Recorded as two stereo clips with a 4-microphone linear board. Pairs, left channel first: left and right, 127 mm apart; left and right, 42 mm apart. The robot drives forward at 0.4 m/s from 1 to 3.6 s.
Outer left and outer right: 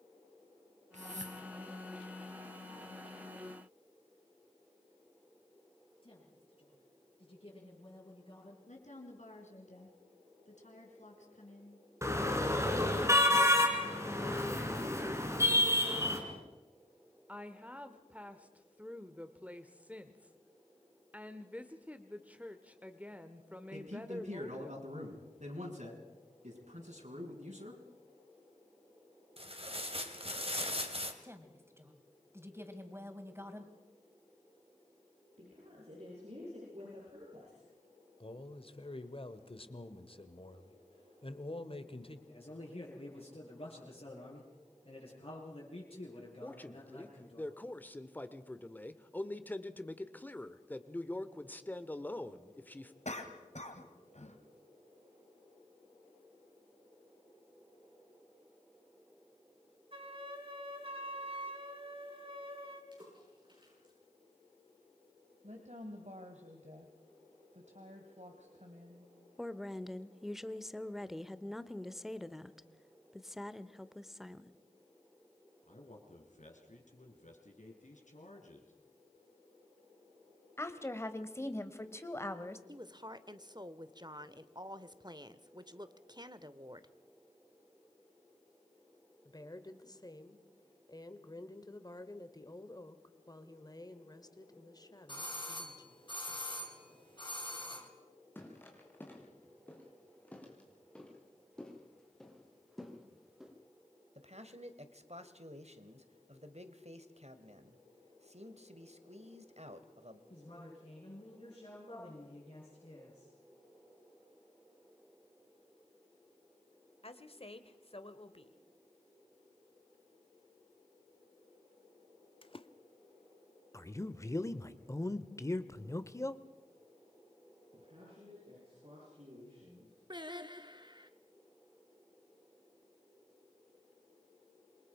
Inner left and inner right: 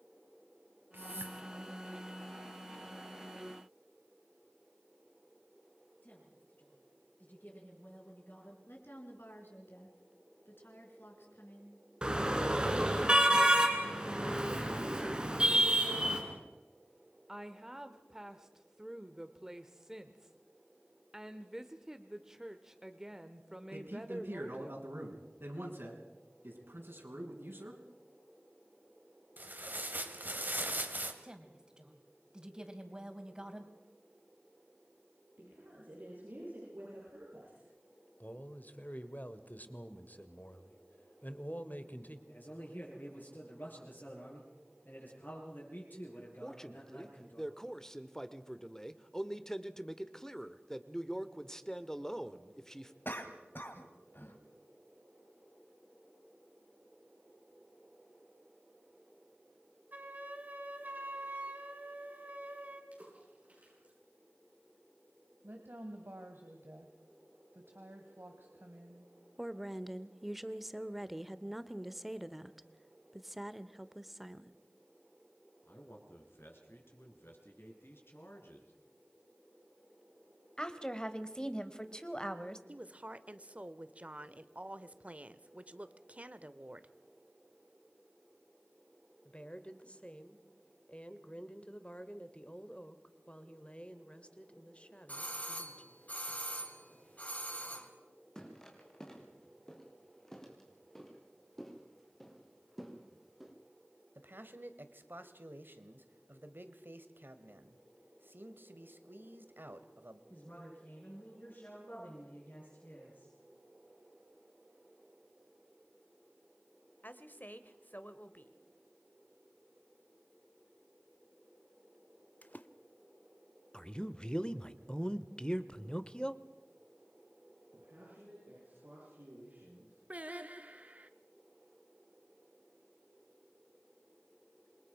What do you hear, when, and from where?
0.9 s a whoosh: 70° right (ahead or behind), 2.5 m
6.0 s a woman speaking: 45° left (ahead or behind), 10 m
8.7 s a woman speaking: 65° left (ahead or behind), 5 m
12.0 s a car horn: 25° right (ahead or behind), 3 m
17.3 s a woman speaking: 10° right (ahead or behind), 1.2 m
23.7 s a man speaking: 70° right (ahead or behind), 5 m
29.4 s tearing paper: 50° right (ahead or behind), 2 m
31.2 s a woman speaking: 20° right (ahead or behind), 3 m
35.4 s a woman speaking: 55° right (ahead or behind), 8 m
38.2 s a man speaking: 45° left (ahead or behind), 1.6 m
42.3 s a man speaking: 50° left (ahead or behind), 9 m
46.4 s a man speaking: 15° left (ahead or behind), 1.1 m
53.0 s a cough: 65° left (ahead or behind), 3 m
59.9 s a flute: 45° right (ahead or behind), 3 m
62.9 s a splash: 40° right (ahead or behind), 9 m
65.4 s a woman speaking: 65° right (ahead or behind), 2 m
69.4 s a woman speaking: centre (ahead or behind), 0.9 m
75.6 s a man speaking: 75° left (ahead or behind), 4.5 m
80.6 s a woman speaking: 20° left (ahead or behind), 1.6 m
82.7 s a woman speaking: 35° right (ahead or behind), 0.9 m
89.2 s a woman speaking: 30° left (ahead or behind), 1.7 m
95.1 s a doorbell: 40° left (ahead or behind), 3 m
98.3 s footsteps: 15° left (ahead or behind), 6 m; by 103.5 s 5° right (ahead or behind), 4 m
104.2 s a man speaking: 60° right (ahead or behind), 1.8 m
110.3 s a woman speaking: 45° left (ahead or behind), 8 m
117.0 s a woman speaking: 50° left (ahead or behind), 1.5 m
122.4 s a splash: 45° left (ahead or behind), 0.8 m
123.7 s a man speaking: 25° left (ahead or behind), 1.0 m
127.7 s a man speaking: 55° right (ahead or behind), 9 m
130.1 s singing: 35° right (ahead or behind), 1.0 m